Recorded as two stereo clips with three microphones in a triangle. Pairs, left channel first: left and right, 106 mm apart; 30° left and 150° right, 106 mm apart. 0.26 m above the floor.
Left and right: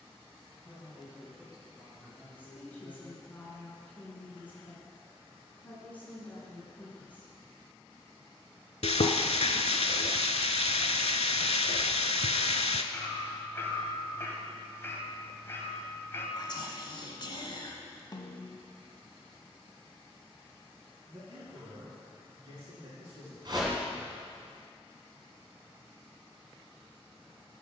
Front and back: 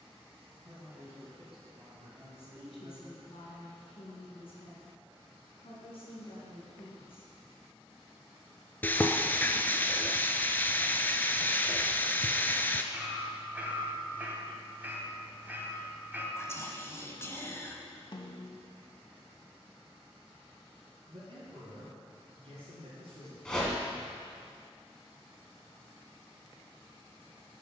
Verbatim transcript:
Species with climate can be respected, but they seem to update quickly. The emperor, guessing that this was a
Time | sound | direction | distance
0.7 | a man speaking | 170° right | 2.5 m
2.4 | a woman speaking | 15° left | 3 m
8.8 | frying | 100° left | 0.5 m
12.9 | hammering | 145° left | 1.1 m
16.4 | whispering | 85° left | 1.3 m
18.1 | a snare drum | 50° left | 0.8 m
21.1 | a man speaking | 135° right | 3.5 m
23.4 | a whoosh | 55° right | 2.0 m